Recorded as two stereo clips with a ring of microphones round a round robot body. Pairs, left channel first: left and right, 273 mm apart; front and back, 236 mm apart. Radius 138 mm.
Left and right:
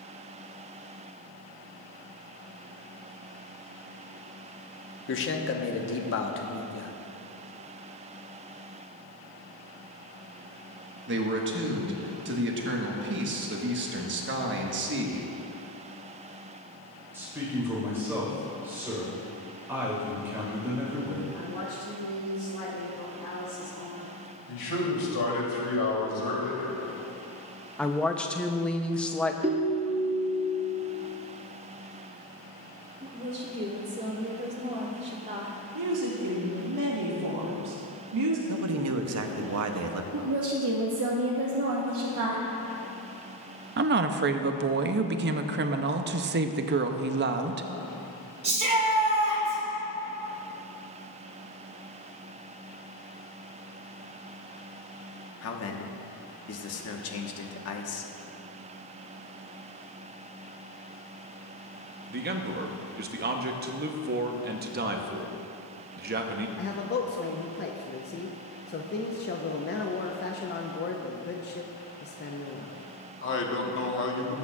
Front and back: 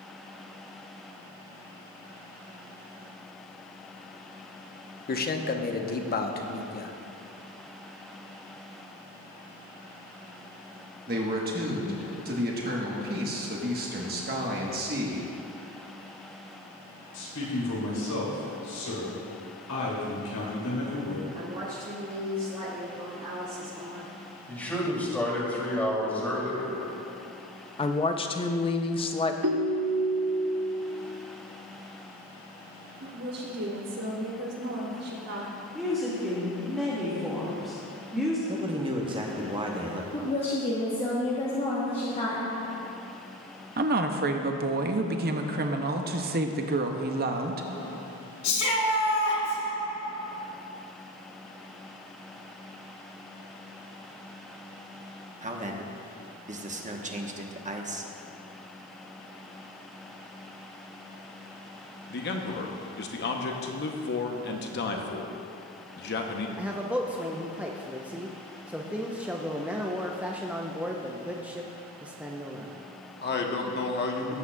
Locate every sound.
5.1 s a man speaking: 45° left, 1.0 m
11.1 s a man speaking: 135° right, 1.2 m
17.1 s a man speaking: 10° right, 3.5 m
21.3 s a woman speaking: 110° left, 3.5 m
24.5 s a man speaking: 85° left, 3 m
27.8 s a woman speaking: 10° left, 0.6 m
29.4 s a ringtone: 160° right, 0.8 m
33.0 s a woman speaking: 155° right, 2.5 m
35.8 s a woman speaking: 90° right, 1.9 m
38.5 s a man speaking: 110° right, 0.8 m
40.1 s a woman speaking: 65° right, 1.0 m
43.8 s a woman speaking: 135° right, 0.6 m
48.4 s a shout: 25° right, 3.5 m
55.4 s a man speaking: 120° left, 1.2 m
62.1 s a man speaking: 40° right, 0.8 m
66.6 s a man speaking: 100° left, 0.7 m
73.2 s a man speaking: 45° left, 1.4 m